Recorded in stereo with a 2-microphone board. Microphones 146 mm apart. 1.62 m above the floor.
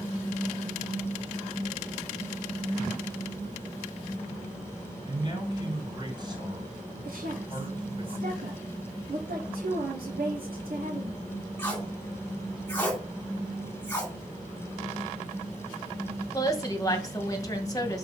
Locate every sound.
5.0 s a man speaking: 30° right (ahead or behind), 5 m
7.0 s a woman speaking: 85° right, 1.9 m
11.6 s tape being pulled: 10° left (ahead or behind), 3.5 m
16.3 s a woman speaking: 25° left (ahead or behind), 1.8 m